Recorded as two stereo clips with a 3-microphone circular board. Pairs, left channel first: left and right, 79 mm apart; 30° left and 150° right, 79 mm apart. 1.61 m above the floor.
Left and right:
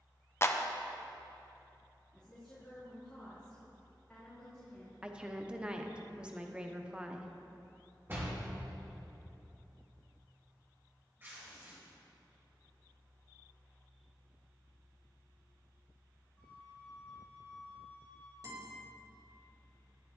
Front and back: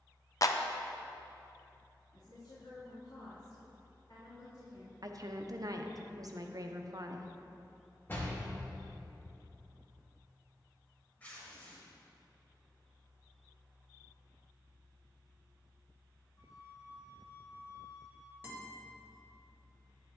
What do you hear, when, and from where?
0.4 s a clap: 45° left, 0.5 m
2.1 s a woman speaking: 15° left, 3 m
5.0 s a woman speaking: 165° right, 0.7 m
8.1 s a door slam: 30° right, 1.9 m
11.2 s tearing paper: 35° right, 2 m
16.4 s a flute: 30° left, 3 m
18.4 s a guitar: 90° right, 2 m